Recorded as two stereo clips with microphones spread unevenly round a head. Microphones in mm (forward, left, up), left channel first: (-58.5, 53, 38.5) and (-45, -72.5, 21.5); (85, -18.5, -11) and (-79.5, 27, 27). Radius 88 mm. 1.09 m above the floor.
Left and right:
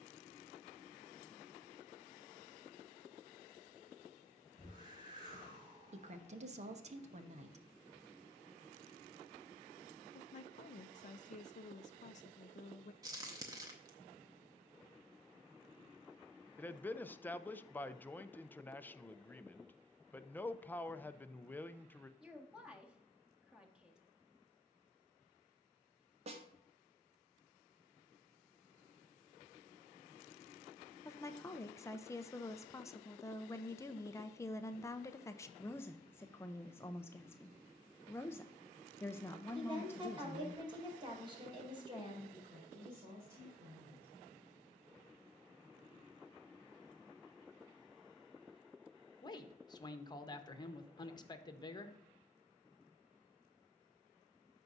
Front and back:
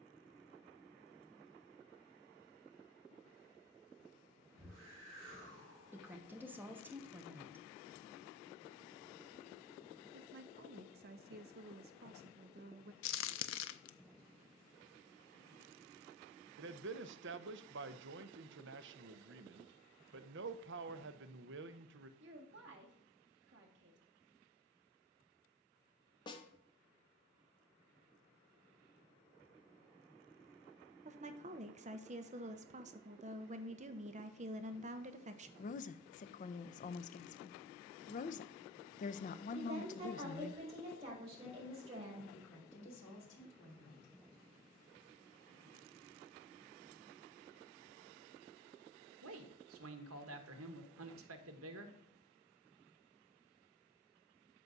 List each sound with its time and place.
4.6 s a whoosh: 140° right, 4.5 m
5.9 s a woman speaking: 115° right, 1.1 m
10.1 s a woman speaking: 125° left, 0.5 m
13.0 s a crack: 10° right, 0.6 m
16.6 s a man speaking: 175° left, 0.6 m
22.2 s a woman speaking: 165° right, 1.8 m
26.3 s a snare drum: 65° right, 1.2 m
31.1 s a woman speaking: 150° left, 0.6 m
35.6 s a woman speaking: 20° left, 0.5 m
39.5 s a woman speaking: 135° right, 4.5 m
42.3 s a woman speaking: 5° right, 3.5 m
49.2 s a man speaking: 155° left, 1.2 m